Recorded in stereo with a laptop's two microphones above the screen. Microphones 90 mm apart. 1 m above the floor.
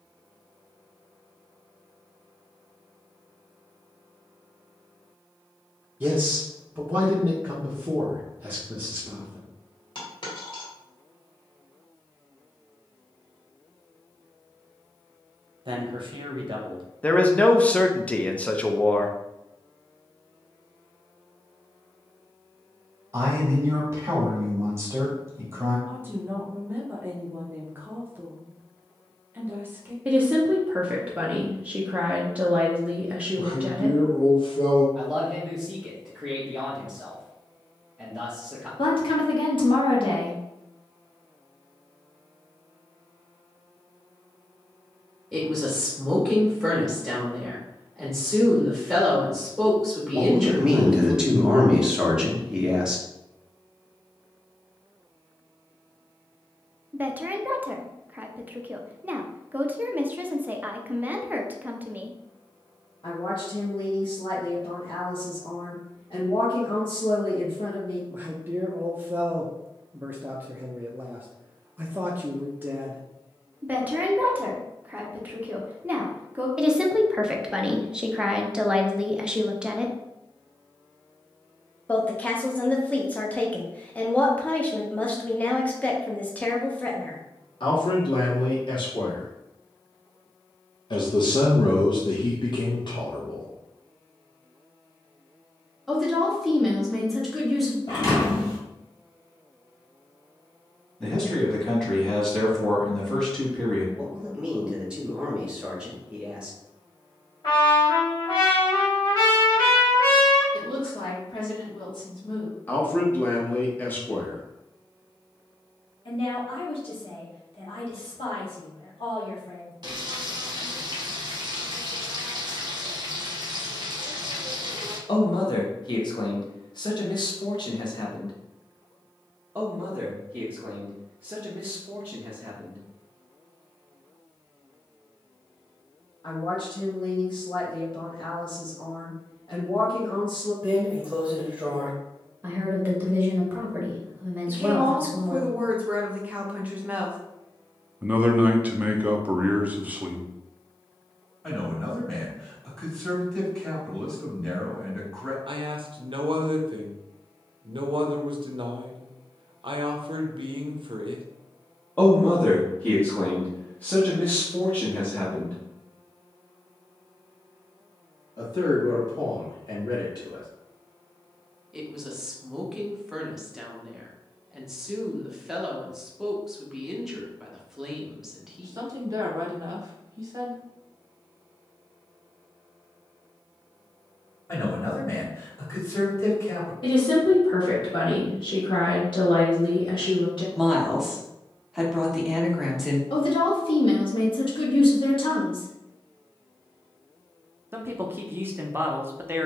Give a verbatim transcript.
Yes, but why didn't it come before? Asked Missus Gotham. Then her fear redoubled. There is no certainty in such a war. I am in your power, you monster, he cried. I do not remember anyone named Cawthorn, and I escaped. It is simply perfect, Bunny, she cried delightedly as she looked at it. Dear old fellow. Allowed him to seek it, to create beyond himself, and thus succumb. Blood cometh again tomorrow day. It was a smoking furnace down there, and soon the fellow and spokes would be what injured. What would you mean to the two armies, Sergeant? He asked. Better and better, cried Petruchio. Now, go to your mistress and say I command her to come to me. I watched him leaning slightly upon Alice's arm and walking on slowly in front of me. My dear old fellow, burst out Sir Henry at last. I thought you were dead. Better and better, cried Petruchio. Now, go. It is simply perfect, Bunny, she cried delightedly as she looked at it. Both the castles and the fleets are taken, and what punishment must we now expect from this terrible threatener? Alfred Lamley, Esquire. As the sun rose, the heat became tolerable. Oh, that all females made such good use of... The history of the country has, therefore, in the first two periods... What will it mean to the two armies, Sergeant? He asked. It looks like President Wilson's move. Alfred Lamley, Esquire. And now I wish to say that I despise you and all your friends. Oh, Mother, he exclaimed, such a misfortune has happened. Oh, Mother, he exclaimed, such a misfortune has happened. I watched him leaning slightly upon Alice's arm and walking on slipping and closing a drawer. I heard of the division of property, of immense wealth. Before the words were out of the cowpuncher's mouth. Another night to make up arrears of sleep. I know another man, a conservative capitalist of narrow and aggressive. I asked no other thing. No other was denied. I offered being for it. Oh, Mother, he exclaimed, such a misfortune has happened. A third wrote a poem and read it to us. It was a smoking furnace down there, and soon the fellow and spokes would be injured by the flames and heat. Something there, right enough, he said. I know another man, a conservative capitalist. It is simply perfect, Bunny, she cried delightedly as she looked at Miles had brought the anagrams in. Oh, that all females made such good use of their tongues. Some people keep yeast in bottles, but they are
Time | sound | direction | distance
6.0 | a man speaking | 20° right (ahead or behind) | 0.9 m
9.9 | a dropped coin | 60° left (ahead or behind) | 1.5 m
15.7 | a man speaking | 60° right (ahead or behind) | 0.7 m
17.0 | a man speaking | 15° left (ahead or behind) | 0.5 m
23.1 | a man speaking | 30° right (ahead or behind) | 1.5 m
25.9 | a woman speaking | 25° right (ahead or behind) | 0.8 m
30.1 | a woman speaking | 15° right (ahead or behind) | 0.6 m
33.3 | a man speaking | 65° left (ahead or behind) | 1.1 m
35.0 | a man speaking | centre (ahead or behind) | 1.1 m
38.8 | a woman speaking | 70° left (ahead or behind) | 1.0 m
45.3 | a woman speaking | 5° right (ahead or behind) | 1.0 m
50.1 | a man speaking | 10° right (ahead or behind) | 1.3 m
56.9 | a woman speaking | 20° right (ahead or behind) | 0.6 m
63.0 | a woman speaking | 55° left (ahead or behind) | 1.2 m
68.1 | a man speaking | 20° right (ahead or behind) | 0.5 m
73.6 | a woman speaking | 20° right (ahead or behind) | 0.8 m
76.6 | a woman speaking | 10° right (ahead or behind) | 0.7 m
81.9 | a woman speaking | 15° left (ahead or behind) | 0.6 m
87.6 | a man speaking | 65° left (ahead or behind) | 1.4 m
90.9 | a man speaking | 55° left (ahead or behind) | 0.6 m
95.9 | a woman speaking | centre (ahead or behind) | 0.9 m
97.9 | a thud | 50° left (ahead or behind) | 1.3 m
101.0 | a man speaking | 10° left (ahead or behind) | 1.7 m
104.0 | a man speaking | 10° right (ahead or behind) | 1.1 m
107.4 | a trumpet | 55° left (ahead or behind) | 1.8 m
110.5 | a woman speaking | 60° left (ahead or behind) | 1.6 m
112.7 | a man speaking | 20° left (ahead or behind) | 0.7 m
116.0 | a woman speaking | 80° left | 1.5 m
119.8 | frying | 50° right (ahead or behind) | 0.9 m
125.1 | a man speaking | 55° left (ahead or behind) | 1.0 m
129.6 | a man speaking | 20° right (ahead or behind) | 0.9 m
136.2 | a woman speaking | 60° left (ahead or behind) | 1.4 m
140.6 | a drawer | 15° right (ahead or behind) | 1.4 m
142.4 | a woman speaking | 25° right (ahead or behind) | 0.9 m
144.5 | a woman speaking | 15° right (ahead or behind) | 0.7 m
148.0 | a man speaking | 15° right (ahead or behind) | 0.6 m
151.4 | a man speaking | 5° left (ahead or behind) | 1.1 m
155.5 | a man speaking | 70° right (ahead or behind) | 0.5 m
162.0 | a man speaking | 20° left (ahead or behind) | 0.7 m
168.4 | a man speaking | 50° left (ahead or behind) | 1.5 m
171.7 | a woman speaking | 5° right (ahead or behind) | 0.7 m
178.6 | a woman speaking | 40° right (ahead or behind) | 1.0 m
184.5 | a man speaking | 35° left (ahead or behind) | 2.0 m
186.8 | a woman speaking | 65° left (ahead or behind) | 1.2 m
190.6 | a woman speaking | 5° right (ahead or behind) | 0.8 m
193.1 | a woman speaking | 70° left (ahead or behind) | 1.2 m
197.7 | a man speaking | 25° right (ahead or behind) | 0.5 m